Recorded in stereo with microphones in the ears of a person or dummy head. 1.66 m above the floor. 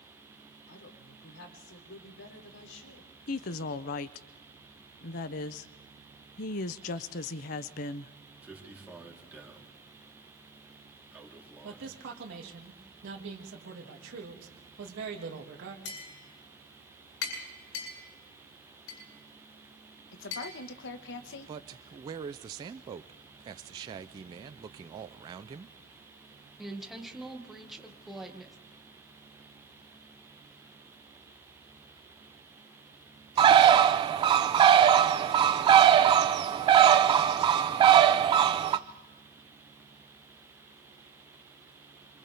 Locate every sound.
0.7 s a woman speaking: 80° left, 6 m
3.3 s a woman speaking: 50° left (ahead or behind), 0.7 m
8.4 s a man speaking: 5° right (ahead or behind), 4 m
11.6 s a man speaking: 75° right (ahead or behind), 2.5 m
15.8 s tapping: 80° left, 9 m
20.1 s a woman speaking: 70° left (ahead or behind), 1.7 m
21.5 s a man speaking: 25° right (ahead or behind), 0.6 m
26.6 s a woman speaking: 5° right (ahead or behind), 2 m
33.4 s a bird: 25° right (ahead or behind), 0.7 m